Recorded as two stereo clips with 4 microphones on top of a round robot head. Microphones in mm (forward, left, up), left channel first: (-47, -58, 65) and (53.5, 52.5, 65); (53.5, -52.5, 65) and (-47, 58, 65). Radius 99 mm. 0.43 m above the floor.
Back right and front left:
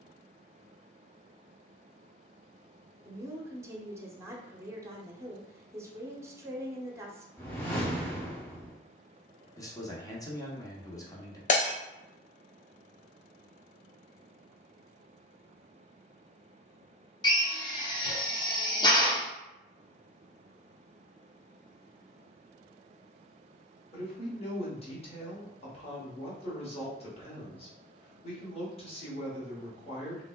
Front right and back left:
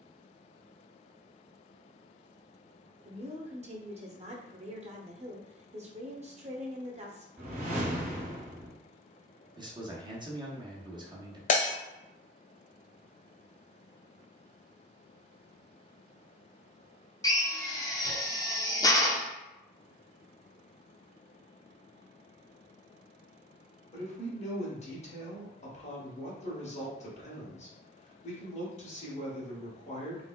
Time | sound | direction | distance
3.0 | a woman speaking | 115° left | 0.9 m
7.4 | a whoosh | 155° left | 1.5 m
9.6 | a man speaking | 175° left | 1.0 m
11.5 | breaking glass | 90° right | 1.0 m
17.2 | a drill | 95° right | 1.0 m
23.9 | a man speaking | 85° right | 1.7 m